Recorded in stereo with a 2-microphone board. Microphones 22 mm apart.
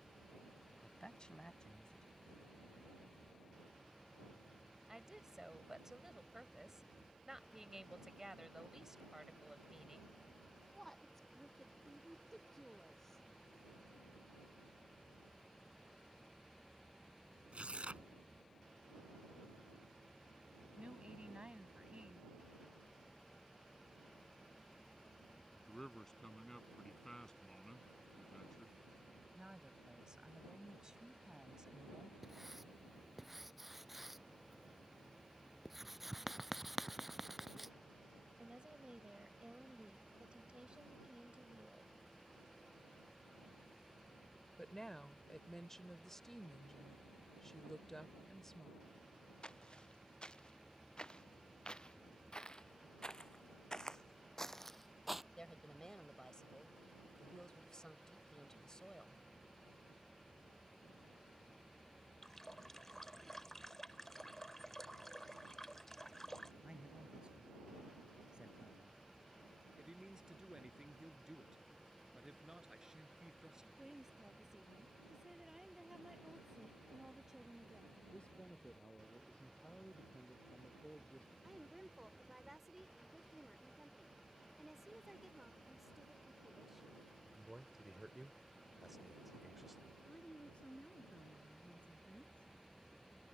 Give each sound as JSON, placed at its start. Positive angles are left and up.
{"t": 0.8, "sound": "a man speaking", "side_deg": 40}
{"t": 4.9, "sound": "a woman speaking", "side_deg": -20}
{"t": 10.7, "sound": "a woman speaking", "side_deg": 15}
{"t": 17.5, "sound": "tearing paper", "side_deg": -70}
{"t": 20.8, "sound": "a woman speaking", "side_deg": -55}
{"t": 25.7, "sound": "a man speaking", "side_deg": 20}
{"t": 29.3, "sound": "a woman speaking", "side_deg": -35}
{"t": 32.2, "sound": "writing", "side_deg": -10}
{"t": 38.4, "sound": "a woman speaking", "side_deg": -55}
{"t": 44.6, "sound": "a woman speaking", "side_deg": 20}
{"t": 49.4, "sound": "footsteps", "side_deg": 45}
{"t": 55.4, "sound": "a woman speaking", "side_deg": 35}
{"t": 62.2, "sound": "a running tap", "side_deg": 20}
{"t": 66.6, "sound": "a man speaking", "side_deg": -45}
{"t": 69.8, "sound": "a man speaking", "side_deg": -30}
{"t": 73.8, "sound": "a woman speaking", "side_deg": -25}
{"t": 78.1, "sound": "a man speaking", "side_deg": 60}
{"t": 81.4, "sound": "a woman speaking", "side_deg": -10}
{"t": 87.2, "sound": "a man speaking", "side_deg": -5}
{"t": 90.1, "sound": "a woman speaking", "side_deg": 75}